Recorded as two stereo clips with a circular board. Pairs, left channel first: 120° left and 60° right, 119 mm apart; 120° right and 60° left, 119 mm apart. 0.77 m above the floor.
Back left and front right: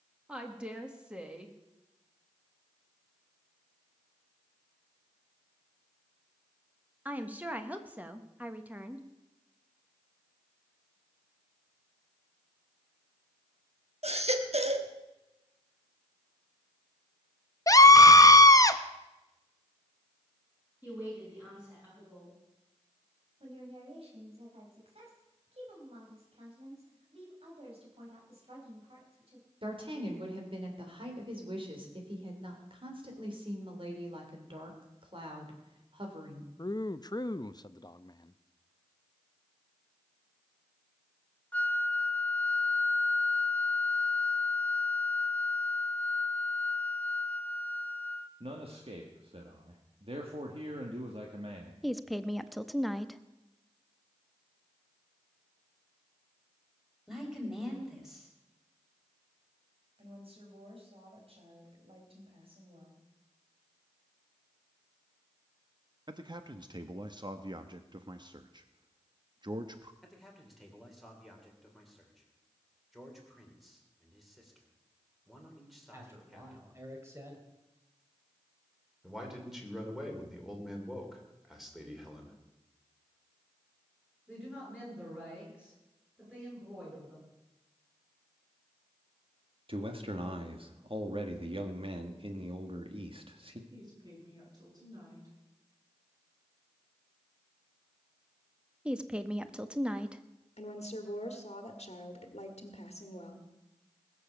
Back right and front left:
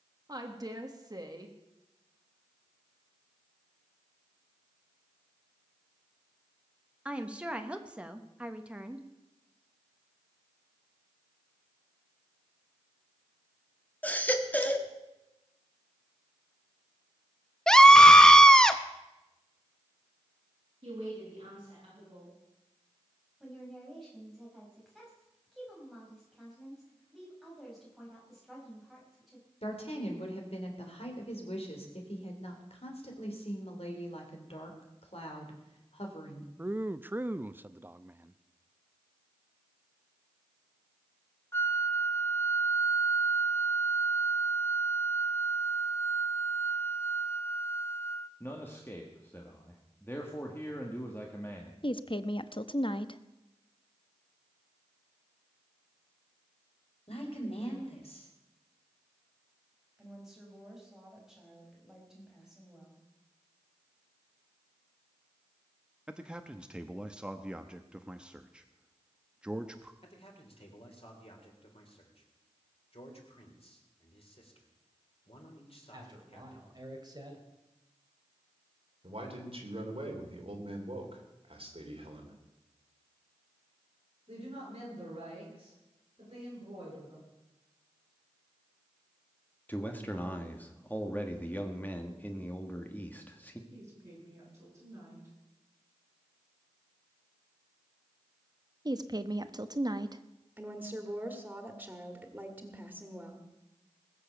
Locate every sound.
0.3 s a woman speaking: 20° left, 1.2 m
7.0 s a woman speaking: 5° right, 1.0 m
14.0 s a baby crying: 45° right, 1.1 m
17.7 s a scream: 160° left, 0.7 m
20.8 s a woman speaking: 15° left, 7 m
23.4 s a woman speaking: 30° right, 4 m
29.6 s a woman speaking: 95° right, 3 m
36.6 s a man speaking: 120° left, 0.5 m
41.5 s a flute: 175° right, 0.5 m
48.4 s a man speaking: 55° right, 1.4 m
51.8 s a woman speaking: 150° right, 0.7 m
57.1 s a woman speaking: 145° right, 4 m
60.0 s a woman speaking: 25° right, 4.5 m
66.1 s a man speaking: 20° right, 0.8 m
70.0 s a man speaking: 150° right, 3 m
75.9 s a man speaking: 5° left, 3 m
79.0 s a man speaking: 25° left, 3 m
84.3 s a man speaking: 20° left, 9.5 m
89.7 s a man speaking: 50° right, 1.7 m
93.7 s a woman speaking: 5° right, 9 m
98.8 s a woman speaking: 20° left, 0.8 m
100.6 s a woman speaking: 135° left, 1.5 m